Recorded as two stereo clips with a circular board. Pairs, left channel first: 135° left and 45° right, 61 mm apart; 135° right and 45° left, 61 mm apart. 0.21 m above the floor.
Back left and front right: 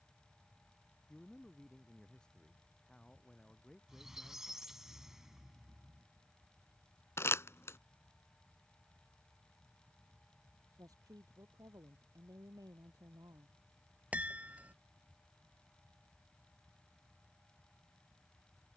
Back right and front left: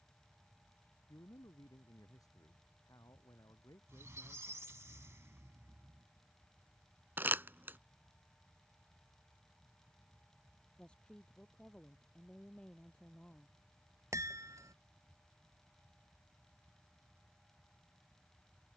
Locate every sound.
1.1 s a man speaking: 150° right
3.9 s a squeak: 35° left
7.2 s crumpling: 100° left
10.8 s a woman speaking: 55° right
14.1 s a chime: 20° left